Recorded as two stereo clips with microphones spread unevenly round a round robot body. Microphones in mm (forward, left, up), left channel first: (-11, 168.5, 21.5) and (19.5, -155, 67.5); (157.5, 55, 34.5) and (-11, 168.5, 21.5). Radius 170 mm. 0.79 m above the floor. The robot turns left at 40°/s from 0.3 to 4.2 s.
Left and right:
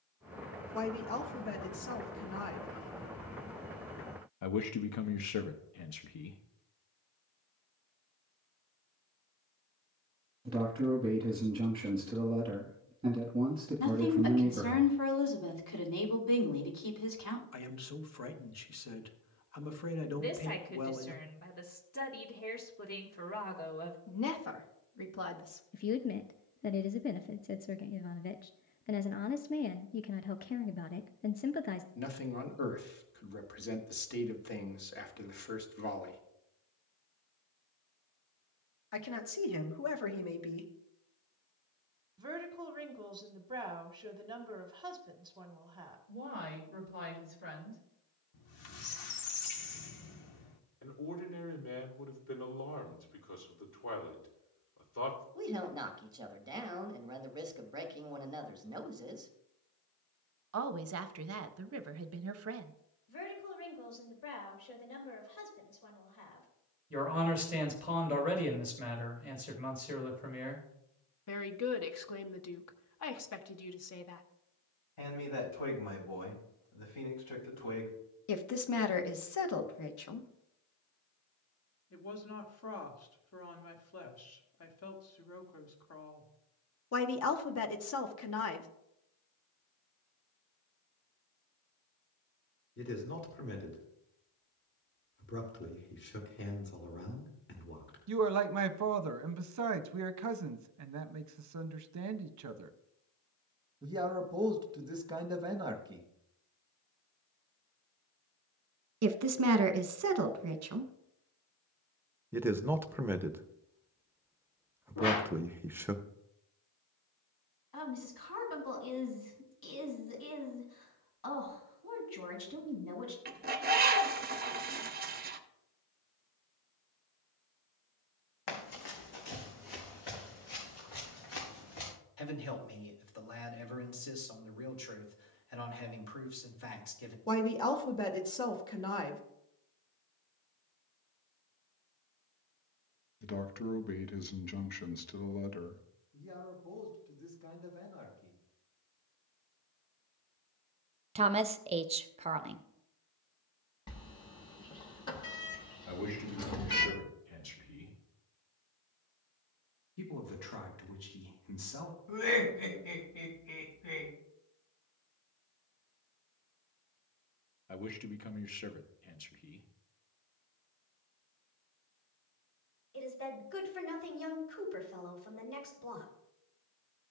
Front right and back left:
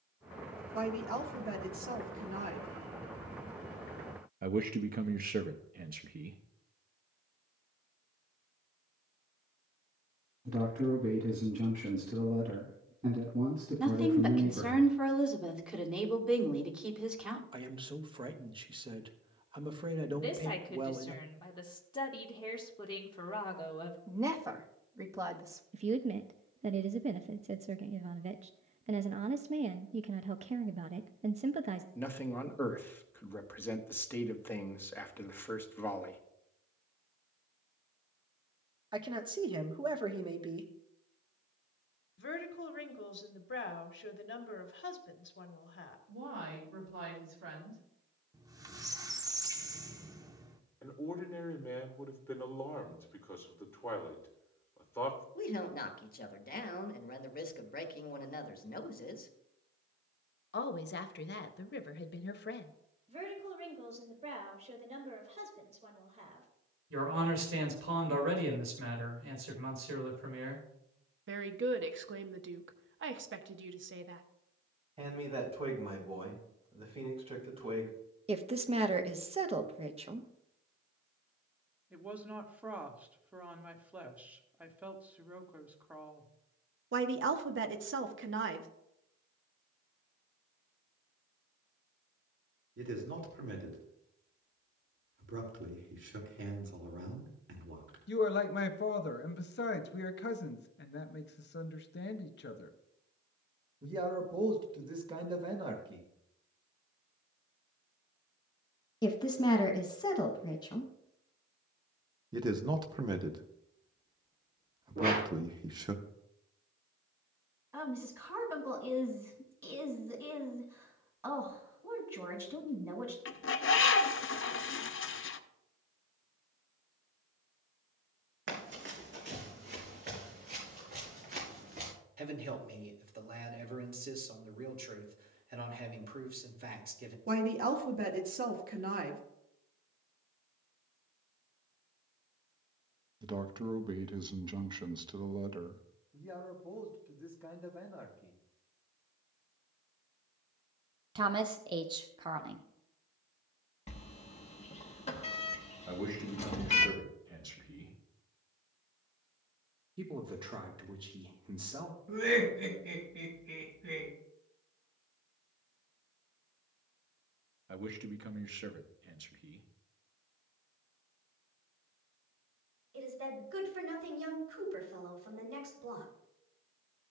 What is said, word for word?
Why, the alphabet itself connived. I wish to become your servant, answered he. The doctor obeyed his injunctions to the letter, and at once departed Nothing from but the concern neighborhood. for Elizabeth could enable Bingley to keep his count. I am so frightened, she said. I'm afraid I don't This I paint could well enough. discern by the studied hair-splitting farrago of Never, replied the s- If you admit that it is a benefit, said Sergei Ivanovitch, then as an honest man you cannot help caring about it and sympathizing. Nothing on earth could represent the state of things after the first volley. I cannot see him, whoever he may be. Vertical wrinkles in the brow show the number of husbands one will have. Why? Replied his friend. An ordinary man would have been alarmed because of the twilight. A thoughtful... We don't knock each other down and run the risk of breaking one another's noses. Always after that, the river had been her friend. Vertical wrinkles in the brow show the number of husbands one will have. Your honour stands pawned already in this matter, answered Monsieur le Premier. Very good, exclaimed the Duke. I expected you to say that. Hand me that twig, my boy. The phoenix took the twig. If this matter is settled, Rachel. It was not frost, for on my flesh I felt sirocco's crawl. Why, the alphabet itself connived. It is not permitted. Abruptly, he shook hands all around and walked. You are like my father, and besides, we are cousins, and that makes us understand each other. We are opposed to this kind of anarchy. If this matter is settled, Rachel. It is not permitted. Abruptly, he shook. Oh, Missus Carbuncle is, is, is... Oh, Lord George, don't you know what... Heaven help me if the lad ever insists on the real truth and on having proofs and facts given. Why, the alphabet itself connived. The doctor obeyed his injunctions to the letter. We are opposed to this kind of anarchy. Thomas H. Parling. I wish to become your servant, answered he. People of the tribe to which he himself... I wish to become your servant, answered he. It is that good-for-nothing young Cooper fellow from the next block.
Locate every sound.
0.7 s a woman speaking: 170° left, 1.1 m; by 2.7 s 95° left, 1.1 m
4.4 s a man speaking: 105° left, 0.7 m
10.4 s a man speaking: 160° right, 1.5 m
13.8 s a woman speaking: 60° left, 2.5 m
17.5 s a man speaking: 85° left, 1.3 m
20.1 s a woman speaking: 35° left, 1.8 m
24.1 s a woman speaking: 75° left, 1.4 m
25.7 s a woman speaking: 120° left, 0.5 m
31.9 s a man speaking: 45° left, 1.4 m
38.9 s a man speaking: 80° left, 1.5 m
42.2 s a woman speaking: 5° right, 1.4 m
46.1 s a woman speaking: 150° left, 5.5 m
48.3 s a squeak: 70° left, 1.2 m
50.8 s a man speaking: 45° left, 3 m
55.4 s a woman speaking: 5° right, 1.3 m
60.5 s a woman speaking: 45° right, 0.7 m
63.1 s a woman speaking: 90° left, 3.5 m
66.9 s a man speaking: 160° left, 4 m
71.3 s a woman speaking: 130° left, 1.0 m
75.0 s a man speaking: 85° left, 5.5 m
78.3 s a woman speaking: 90° left, 1.2 m
81.9 s a woman speaking: 65° left, 1.9 m
86.9 s a woman speaking: 135° left, 1.2 m
92.8 s a man speaking: 145° left, 2.5 m
98.1 s a man speaking: 55° right, 0.7 m
103.8 s a man speaking: 165° right, 1.1 m
109.0 s a woman speaking: 100° right, 0.8 m
112.3 s a man speaking: 175° right, 0.6 m
115.0 s a whoosh: 100° left, 4.5 m
117.7 s a woman speaking: 70° left, 6 m
123.2 s a bird: 20° right, 0.7 m
128.5 s running footsteps: 120° left, 3.5 m; by 131.9 s 95° left, 7 m
132.2 s a man speaking: 105° left, 2.5 m
137.3 s a woman speaking: 160° left, 1.3 m
143.2 s a man speaking: 100° left, 0.9 m
146.1 s a man speaking: 65° left, 5.5 m
151.2 s a woman speaking: 160° right, 0.5 m
153.9 s a sliding door: 25° left, 1.3 m
155.9 s a man speaking: 80° left, 5.5 m
160.0 s a man speaking: 80° left, 1.7 m
162.1 s laughter: 120° left, 4.5 m
167.7 s a man speaking: 150° left, 0.9 m
172.9 s a woman speaking: 145° left, 3.5 m